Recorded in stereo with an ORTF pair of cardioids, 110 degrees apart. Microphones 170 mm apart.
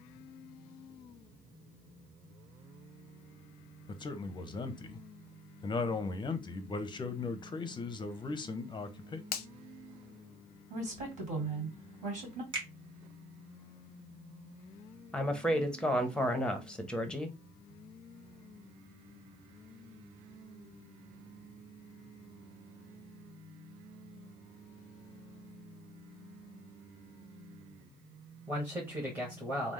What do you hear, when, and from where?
3.9 s a man speaking: 30° left, 0.7 m
9.3 s a finger snap: 65° left, 0.5 m
10.7 s a woman speaking: 45° right, 2 m
12.5 s a finger snap: 30° right, 1.5 m
15.1 s a woman speaking: 5° left, 0.8 m
28.5 s a man speaking: 10° right, 1.1 m